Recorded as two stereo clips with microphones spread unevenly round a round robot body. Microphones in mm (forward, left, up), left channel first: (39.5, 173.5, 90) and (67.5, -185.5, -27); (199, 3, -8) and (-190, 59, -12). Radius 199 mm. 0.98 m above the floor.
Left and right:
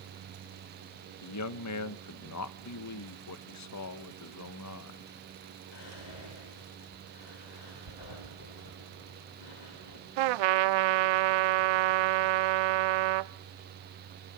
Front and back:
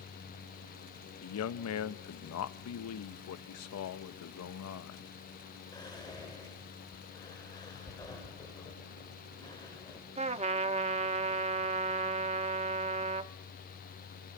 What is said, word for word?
The young man could not believe what he saw with his own eyes.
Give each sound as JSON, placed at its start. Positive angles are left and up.
{"t": 1.2, "sound": "a man speaking", "azimuth_deg": 40, "distance_m": 1.0}
{"t": 5.7, "sound": "whispering", "azimuth_deg": 70, "distance_m": 4.5}
{"t": 10.2, "sound": "a trumpet", "azimuth_deg": -115, "distance_m": 0.6}